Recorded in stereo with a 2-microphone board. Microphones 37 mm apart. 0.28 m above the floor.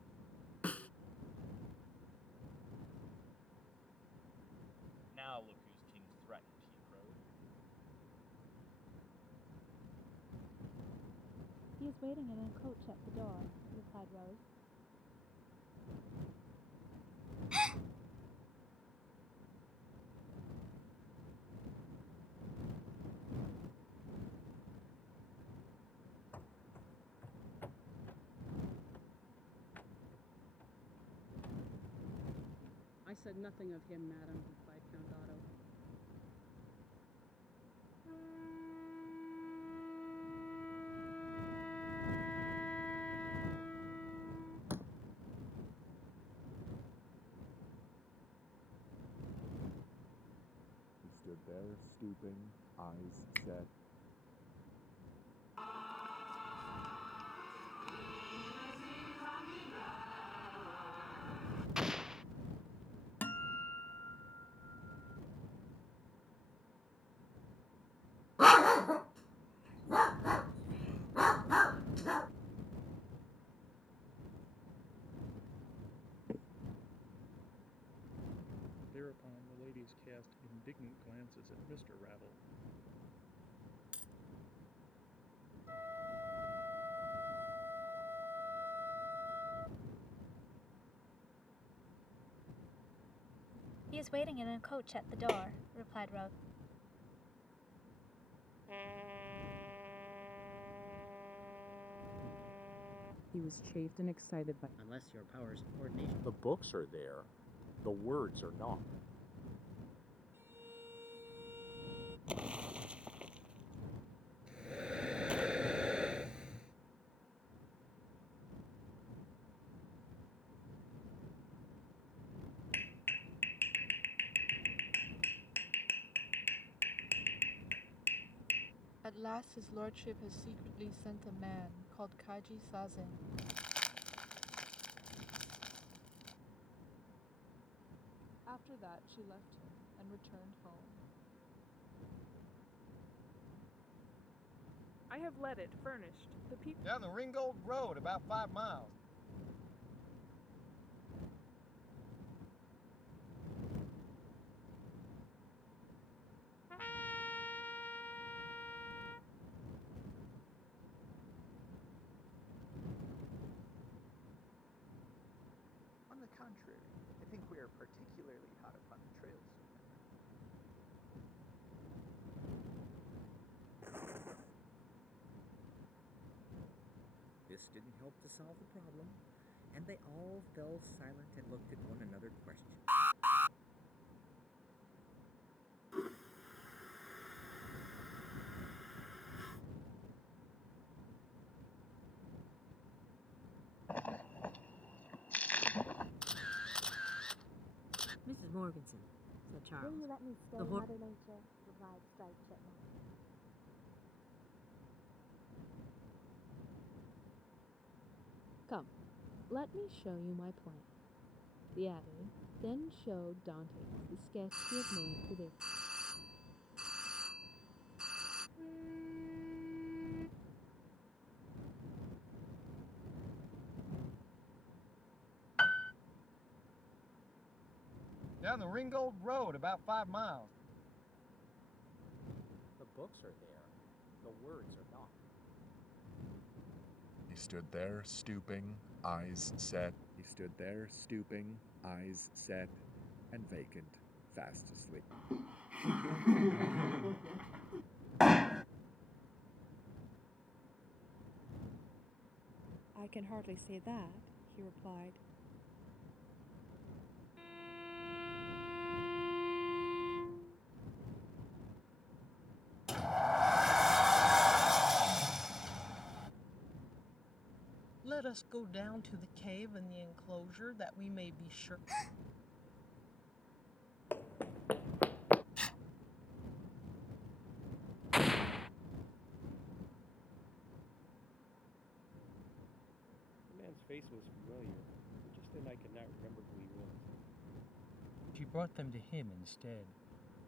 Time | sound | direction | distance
0.6 | a snare drum | 45° left (ahead or behind) | ?
5.1 | a man speaking | 30° right (ahead or behind) | ?
11.8 | a woman speaking | 50° right (ahead or behind) | ?
17.5 | a gasp | 25° right (ahead or behind) | ?
26.3 | running footsteps | 50° left (ahead or behind) | ?
33.0 | a woman speaking | 20° right (ahead or behind) | ?
38.0 | a flute | 30° left (ahead or behind) | ?
44.7 | a door slam | 85° right | ?
51.0 | a man speaking | 80° left | ?
53.4 | a finger snap | 55° left (ahead or behind) | ?
55.6 | singing | centre (ahead or behind) | ?
61.8 | an explosion | 15° right (ahead or behind) | ?
63.2 | a guitar | 60° left (ahead or behind) | ?
68.4 | a dog barking | 5° left (ahead or behind) | ?
76.3 | a crack | 75° right (ahead or behind) | ?
78.9 | a man speaking | 30° left (ahead or behind) | ?
83.9 | a dropped coin | 30° right (ahead or behind) | ?
85.7 | a flute | 85° right | ?
93.9 | a woman speaking | 20° left (ahead or behind) | ?
95.3 | tapping | 20° right (ahead or behind) | ?
98.7 | a trumpet | 50° right (ahead or behind) | ?
103.3 | a woman speaking | 35° left (ahead or behind) | ?
104.8 | a man speaking | 15° right (ahead or behind) | ?
106.2 | a man speaking | 50° left (ahead or behind) | ?
110.3 | a violin | 85° right | ?
112.3 | an explosion | 30° right (ahead or behind) | ?
114.5 | breathing | 25° right (ahead or behind) | ?
122.7 | a clap | 75° left (ahead or behind) | ?
129.0 | a woman speaking | 25° right (ahead or behind) | ?
133.4 | crumpling | 30° left (ahead or behind) | ?
138.5 | a woman speaking | 50° right (ahead or behind) | ?
145.1 | a woman speaking | 20° right (ahead or behind) | ?
146.8 | a man speaking | 15° left (ahead or behind) | ?
156.7 | a trumpet | 50° left (ahead or behind) | ?
166.1 | a man speaking | 25° left (ahead or behind) | ?
173.8 | an explosion | 80° right | ?
177.5 | a man speaking | 65° right (ahead or behind) | ?
182.9 | an alarm | 65° right (ahead or behind) | ?
185.9 | a toilet flushing | centre (ahead or behind) | ?
193.9 | a splash | 50° left (ahead or behind) | ?
196.2 | a camera shutter | 20° left (ahead or behind) | ?
198.3 | a woman speaking | 65° right (ahead or behind) | ?
199.8 | a woman speaking | 50° right (ahead or behind) | ?
208.7 | a woman speaking | 20° right (ahead or behind) | ?
214.5 | a doorbell | 20° right (ahead or behind) | ?
218.6 | a flute | 15° left (ahead or behind) | ?
225.6 | a piano | 30° left (ahead or behind) | ?
228.4 | a man speaking | 40° right (ahead or behind) | ?
232.8 | a man speaking | 55° left (ahead or behind) | ?
237.3 | a man speaking | 20° left (ahead or behind) | ?
240.2 | a man speaking | 60° right (ahead or behind) | ?
245.1 | laughter | 35° right (ahead or behind) | ?
248.2 | hammering | 15° right (ahead or behind) | ?
252.9 | a woman speaking | 60° right (ahead or behind) | ?
257.4 | a violin | 25° right (ahead or behind) | ?
262.9 | a sliding door | 10° right (ahead or behind) | ?
268.0 | a woman speaking | 25° left (ahead or behind) | ?
271.9 | a gasp | 5° right (ahead or behind) | ?
274.1 | running footsteps | 65° left (ahead or behind) | ?
275.6 | tearing paper | 30° left (ahead or behind) | ?
278.1 | an explosion | 10° right (ahead or behind) | ?
283.5 | a man speaking | 45° left (ahead or behind) | ?
288.4 | a man speaking | 40° left (ahead or behind) | ?